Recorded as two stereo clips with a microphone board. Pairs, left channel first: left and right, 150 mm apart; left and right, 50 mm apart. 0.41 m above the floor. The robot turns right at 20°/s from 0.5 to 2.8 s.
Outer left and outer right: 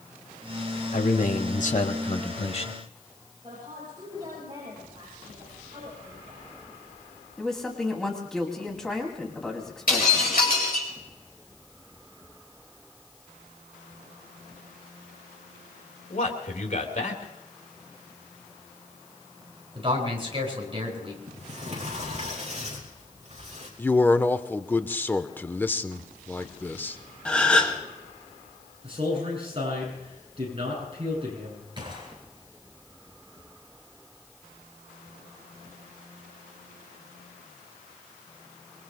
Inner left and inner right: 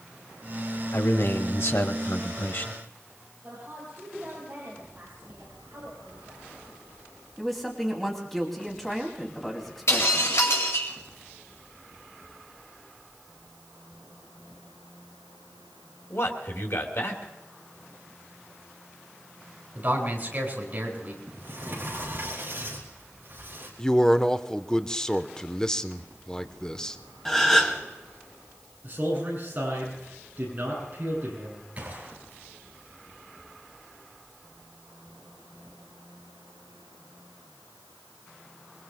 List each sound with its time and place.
0.9 s a man speaking: 95° left, 1.6 m; by 2.8 s 135° left, 1.6 m
3.4 s a woman speaking: 30° right (ahead or behind), 7.5 m
7.4 s a woman speaking: 5° left (ahead or behind), 2.5 m
9.9 s breaking glass: 75° left (ahead or behind), 5 m
16.1 s a man speaking: 60° left (ahead or behind), 3 m
19.8 s a man speaking: 40° right (ahead or behind), 4.5 m
21.3 s a sliding door: 50° right (ahead or behind), 4.5 m
23.8 s a man speaking: 15° left (ahead or behind), 0.8 m
27.2 s a gasp: 5° left (ahead or behind), 2.0 m
28.8 s a man speaking: 40° right (ahead or behind), 9 m
31.8 s a gunshot: 30° right (ahead or behind), 7.5 m